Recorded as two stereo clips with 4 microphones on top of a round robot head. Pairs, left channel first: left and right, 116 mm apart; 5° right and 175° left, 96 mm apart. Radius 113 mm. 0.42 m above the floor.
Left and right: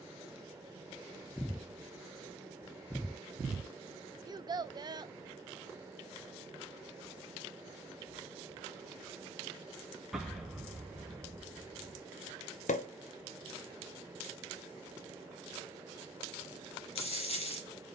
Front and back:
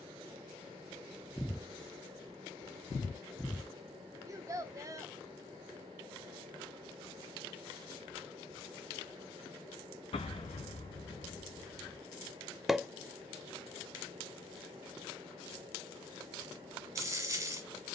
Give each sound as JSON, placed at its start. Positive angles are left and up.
{"t": 4.3, "sound": "a child speaking", "azimuth_deg": -135, "distance_m": 0.9}
{"t": 10.1, "sound": "an explosion", "azimuth_deg": 0, "distance_m": 1.3}
{"t": 12.7, "sound": "a pop", "azimuth_deg": 90, "distance_m": 0.5}
{"t": 16.9, "sound": "a dropped coin", "azimuth_deg": 120, "distance_m": 3.0}